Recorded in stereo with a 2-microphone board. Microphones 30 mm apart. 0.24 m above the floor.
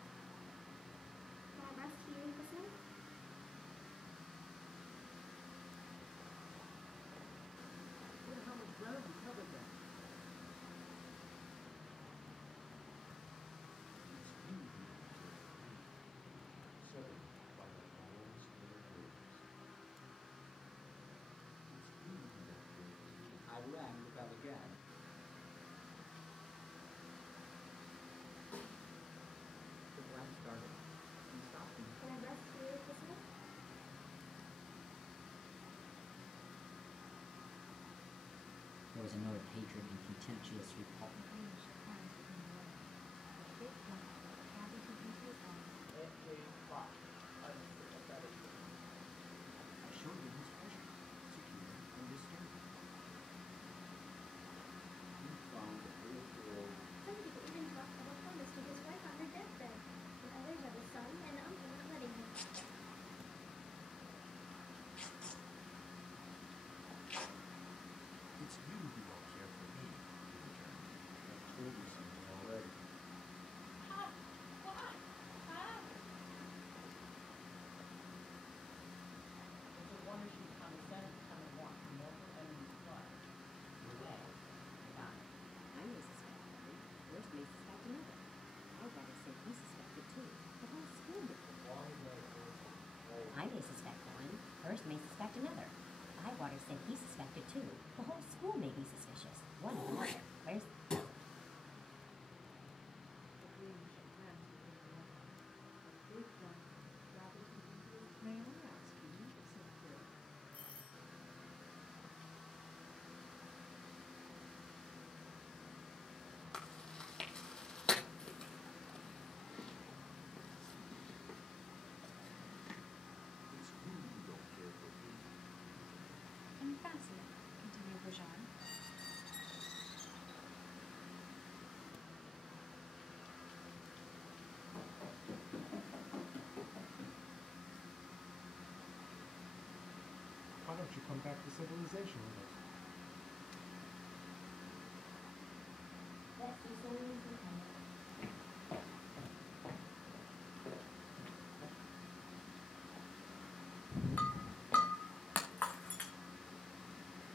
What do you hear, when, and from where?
1.6 s a woman speaking: 40° right (ahead or behind), 3.5 m
8.2 s a man speaking: centre (ahead or behind), 3 m
14.1 s a man speaking: 60° left (ahead or behind), 3 m
16.8 s a man speaking: 80° left, 6.5 m
21.7 s a man speaking: 75° left (ahead or behind), 5.5 m
23.5 s a man speaking: 70° left (ahead or behind), 4 m
28.5 s a snare drum: 80° left, 6.5 m
29.9 s a man speaking: 35° right (ahead or behind), 3 m
32.0 s a woman speaking: 55° left (ahead or behind), 4 m
38.9 s a man speaking: 5° right (ahead or behind), 1.6 m
41.2 s a woman speaking: 35° right (ahead or behind), 2.5 m
45.9 s a woman speaking: 85° left, 9.5 m
49.8 s a man speaking: 35° right (ahead or behind), 2 m
55.2 s a man speaking: 35° left (ahead or behind), 3 m
57.0 s a woman speaking: 50° left (ahead or behind), 3.5 m
62.3 s tearing paper: 40° left (ahead or behind), 4.5 m
68.4 s a man speaking: 15° left (ahead or behind), 1.0 m
71.3 s a man speaking: 75° left (ahead or behind), 7 m
73.8 s a scream: 65° left (ahead or behind), 6.5 m
79.8 s a woman speaking: 65° left (ahead or behind), 9 m
83.8 s a man speaking: 60° left (ahead or behind), 9.5 m
85.7 s a woman speaking: 5° right (ahead or behind), 4.5 m
91.4 s a man speaking: 75° left (ahead or behind), 8 m
93.3 s a woman speaking: 35° right (ahead or behind), 1.1 m
99.7 s throat clearing: 30° left (ahead or behind), 2 m
103.4 s a woman speaking: 70° left (ahead or behind), 8.5 m
108.2 s a woman speaking: 10° right (ahead or behind), 2.5 m
110.5 s a doorbell: 65° left (ahead or behind), 4 m
116.5 s chewing: 35° left (ahead or behind), 3 m
123.5 s a man speaking: 10° right (ahead or behind), 4.5 m
126.6 s a woman speaking: 40° left (ahead or behind), 1.3 m
128.6 s a squeak: 25° left (ahead or behind), 4 m
134.7 s running footsteps: 85° left, 10 m; by 137.2 s 90° left, 8.5 m
140.7 s a man speaking: 30° right (ahead or behind), 1.6 m
146.4 s a woman speaking: 65° left (ahead or behind), 8.5 m
148.2 s footsteps: 80° left, 8 m; by 154.9 s 40° left (ahead or behind), 3 m
154.2 s breaking glass: 85° left, 2 m